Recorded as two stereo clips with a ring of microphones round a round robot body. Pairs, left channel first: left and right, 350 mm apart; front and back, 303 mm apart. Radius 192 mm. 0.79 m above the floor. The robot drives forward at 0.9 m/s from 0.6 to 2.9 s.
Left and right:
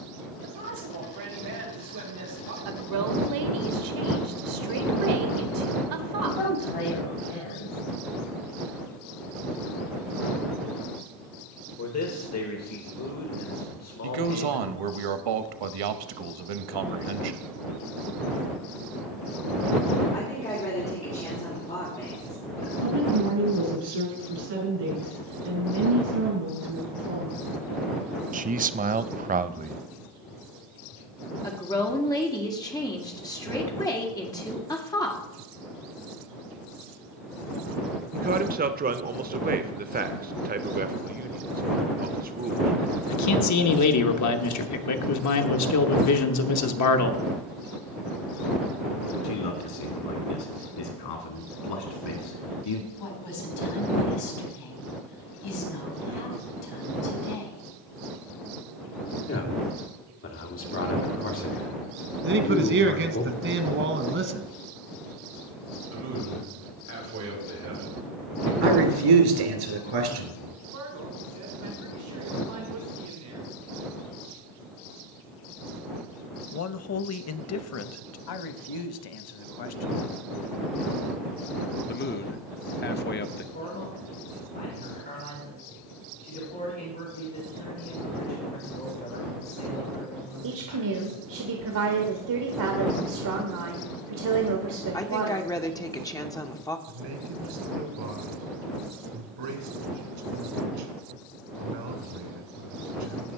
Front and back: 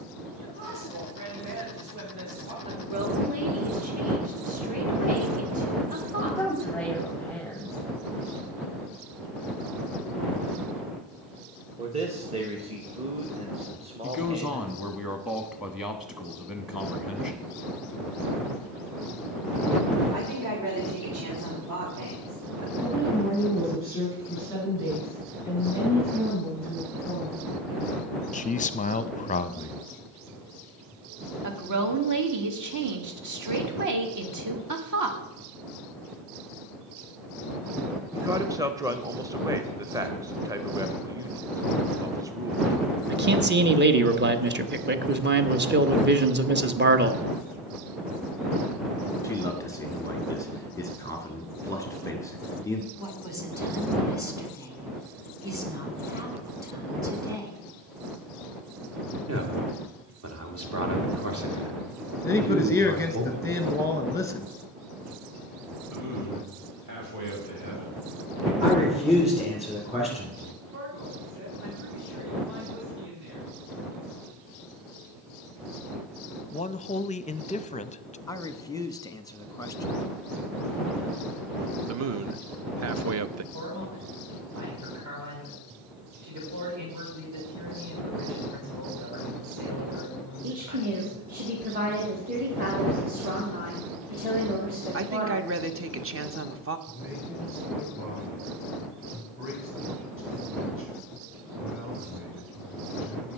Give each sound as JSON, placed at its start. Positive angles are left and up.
{"t": 0.4, "sound": "a woman speaking", "azimuth_deg": -120, "distance_m": 5.5}
{"t": 2.6, "sound": "a woman speaking", "azimuth_deg": -105, "distance_m": 1.6}
{"t": 6.2, "sound": "a woman speaking", "azimuth_deg": 85, "distance_m": 4.5}
{"t": 11.8, "sound": "a man speaking", "azimuth_deg": 115, "distance_m": 1.4}
{"t": 14.0, "sound": "a man speaking", "azimuth_deg": -90, "distance_m": 1.1}
{"t": 20.1, "sound": "a woman speaking", "azimuth_deg": 160, "distance_m": 3.0}
{"t": 22.8, "sound": "a woman speaking", "azimuth_deg": -100, "distance_m": 6.5}
{"t": 28.3, "sound": "a man speaking", "azimuth_deg": -40, "distance_m": 0.6}
{"t": 31.4, "sound": "a woman speaking", "azimuth_deg": 170, "distance_m": 1.9}
{"t": 38.1, "sound": "a man speaking", "azimuth_deg": -115, "distance_m": 0.6}
{"t": 43.1, "sound": "a man speaking", "azimuth_deg": 125, "distance_m": 1.2}
{"t": 49.2, "sound": "a man speaking", "azimuth_deg": 80, "distance_m": 1.5}
{"t": 53.0, "sound": "a woman speaking", "azimuth_deg": 100, "distance_m": 3.5}
{"t": 59.3, "sound": "a man speaking", "azimuth_deg": 140, "distance_m": 2.5}
{"t": 62.2, "sound": "a man speaking", "azimuth_deg": -75, "distance_m": 1.2}
{"t": 65.9, "sound": "a man speaking", "azimuth_deg": -140, "distance_m": 6.0}
{"t": 68.6, "sound": "a man speaking", "azimuth_deg": -90, "distance_m": 3.0}
{"t": 70.7, "sound": "a man speaking", "azimuth_deg": -125, "distance_m": 3.0}
{"t": 76.5, "sound": "a man speaking", "azimuth_deg": 60, "distance_m": 0.6}
{"t": 78.3, "sound": "a man speaking", "azimuth_deg": 80, "distance_m": 1.0}
{"t": 81.9, "sound": "a man speaking", "azimuth_deg": 150, "distance_m": 0.7}
{"t": 83.5, "sound": "a man speaking", "azimuth_deg": 150, "distance_m": 5.5}
{"t": 90.4, "sound": "a woman speaking", "azimuth_deg": -115, "distance_m": 1.5}
{"t": 94.9, "sound": "a woman speaking", "azimuth_deg": 165, "distance_m": 1.0}
{"t": 96.9, "sound": "a man speaking", "azimuth_deg": -95, "distance_m": 3.0}